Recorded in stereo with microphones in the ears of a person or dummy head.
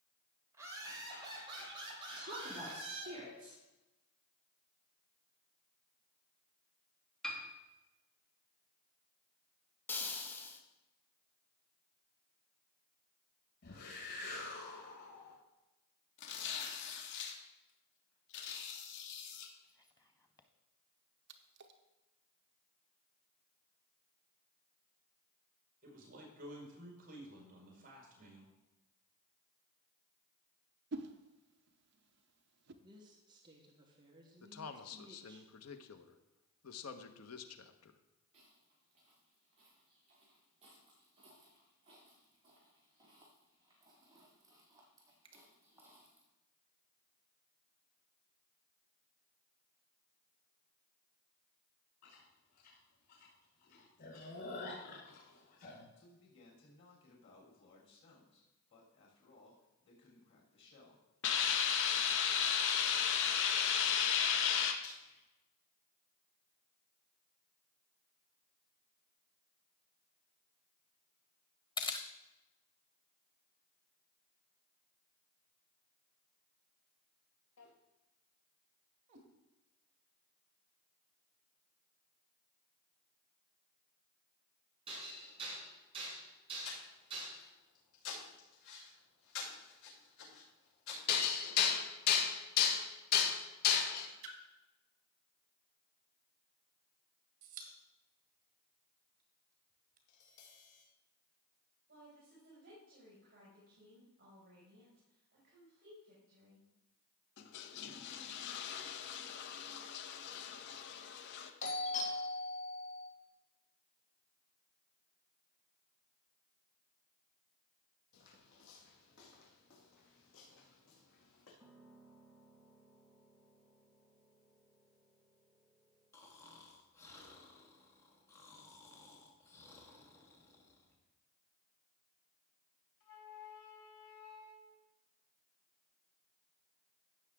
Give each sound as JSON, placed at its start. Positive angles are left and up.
{"t": 0.5, "sound": "laughter", "side_deg": -10, "distance_m": 4.0}
{"t": 2.1, "sound": "a woman speaking", "side_deg": -35, "distance_m": 3.5}
{"t": 7.2, "sound": "a piano", "side_deg": 5, "distance_m": 2.5}
{"t": 9.9, "sound": "frying", "side_deg": 10, "distance_m": 1.3}
{"t": 13.6, "sound": "a whoosh", "side_deg": 50, "distance_m": 5.5}
{"t": 16.2, "sound": "tearing paper", "side_deg": 65, "distance_m": 2.0}
{"t": 19.6, "sound": "whispering", "side_deg": 15, "distance_m": 0.8}
{"t": 21.3, "sound": "a splash", "side_deg": -55, "distance_m": 0.9}
{"t": 25.8, "sound": "a man speaking", "side_deg": -40, "distance_m": 4.5}
{"t": 30.9, "sound": "a whoosh", "side_deg": -55, "distance_m": 0.7}
{"t": 32.8, "sound": "a woman speaking", "side_deg": -15, "distance_m": 1.1}
{"t": 34.4, "sound": "a man speaking", "side_deg": 80, "distance_m": 1.2}
{"t": 38.3, "sound": "footsteps", "side_deg": -30, "distance_m": 6.5}
{"t": 45.2, "sound": "a finger snap", "side_deg": -20, "distance_m": 1.2}
{"t": 52.0, "sound": "chewing", "side_deg": 55, "distance_m": 4.5}
{"t": 56.0, "sound": "a man speaking", "side_deg": 60, "distance_m": 3.0}
{"t": 61.2, "sound": "a hiss", "side_deg": 70, "distance_m": 1.5}
{"t": 64.8, "sound": "frying", "side_deg": 85, "distance_m": 6.5}
{"t": 71.8, "sound": "a camera shutter", "side_deg": 20, "distance_m": 0.8}
{"t": 77.6, "sound": "a drawer", "side_deg": 80, "distance_m": 1.9}
{"t": 79.1, "sound": "a cat meowing", "side_deg": -30, "distance_m": 2.5}
{"t": 84.9, "sound": "hammering", "side_deg": -25, "distance_m": 6.5}
{"t": 86.7, "sound": "breathing", "side_deg": 75, "distance_m": 6.0}
{"t": 91.1, "sound": "hammering", "side_deg": 55, "distance_m": 2.5}
{"t": 94.2, "sound": "a splash", "side_deg": -70, "distance_m": 1.7}
{"t": 97.4, "sound": "a pop", "side_deg": -40, "distance_m": 1.4}
{"t": 100.1, "sound": "tapping", "side_deg": 60, "distance_m": 4.0}
{"t": 101.9, "sound": "a woman speaking", "side_deg": -45, "distance_m": 5.5}
{"t": 107.4, "sound": "a toilet flushing", "side_deg": 60, "distance_m": 1.2}
{"t": 111.6, "sound": "a doorbell", "side_deg": 35, "distance_m": 2.5}
{"t": 118.1, "sound": "footsteps", "side_deg": 60, "distance_m": 3.5}
{"t": 121.6, "sound": "a piano", "side_deg": 0, "distance_m": 1.4}
{"t": 126.1, "sound": "snoring", "side_deg": 10, "distance_m": 1.8}
{"t": 133.0, "sound": "a flute", "side_deg": 80, "distance_m": 4.0}